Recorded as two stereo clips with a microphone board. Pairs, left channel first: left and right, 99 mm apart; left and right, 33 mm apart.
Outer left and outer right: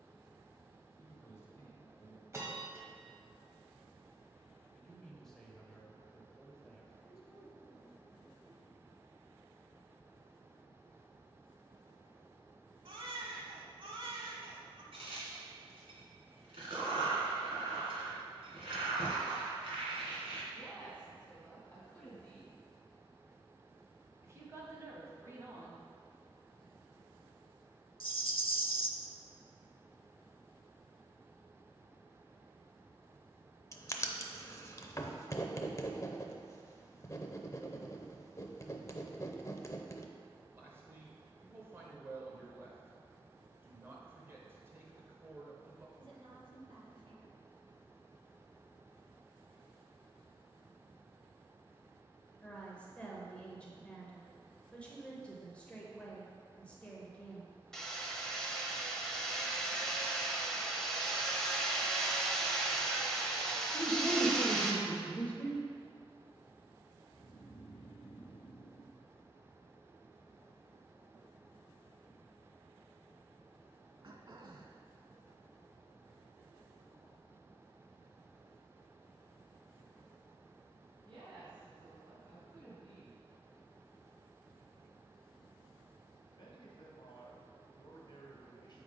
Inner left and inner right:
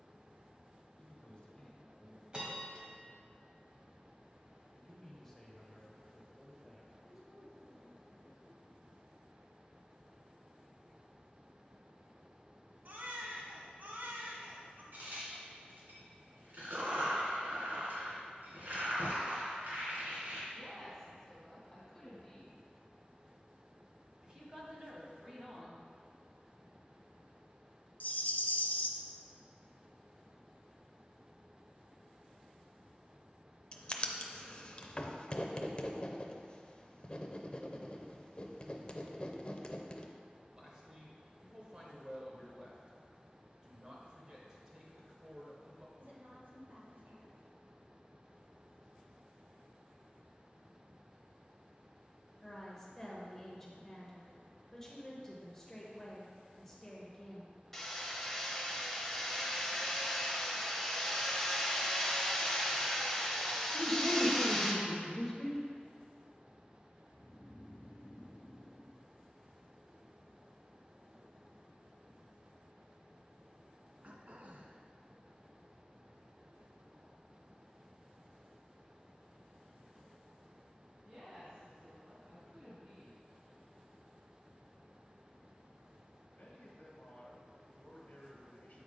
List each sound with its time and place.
1.0 s a man speaking: 25° left (ahead or behind), 1.4 m
2.3 s a bell: 30° right (ahead or behind), 1.5 m
4.7 s a man speaking: 5° left (ahead or behind), 1.2 m
7.0 s a man speaking: 5° right (ahead or behind), 1.7 m
12.8 s a baby crying: 65° right (ahead or behind), 1.0 m
14.9 s a crack: 75° right (ahead or behind), 2 m
20.5 s a woman speaking: 15° left (ahead or behind), 2 m
24.2 s a woman speaking: 30° right (ahead or behind), 1.7 m
28.0 s a rattle: 60° left (ahead or behind), 0.5 m
33.7 s writing: 30° left (ahead or behind), 0.6 m
40.5 s a man speaking: 25° right (ahead or behind), 1.2 m
46.0 s a woman speaking: 60° right (ahead or behind), 2 m
52.4 s a woman speaking: 15° left (ahead or behind), 1.1 m
57.7 s hammering: 5° left (ahead or behind), 1.0 m
63.7 s a man speaking: 15° left (ahead or behind), 1.3 m
67.1 s snoring: 55° left (ahead or behind), 0.7 m
74.0 s throat clearing: 50° right (ahead or behind), 0.6 m
81.0 s a woman speaking: 50° right (ahead or behind), 1.9 m
86.3 s a man speaking: 55° left (ahead or behind), 1.5 m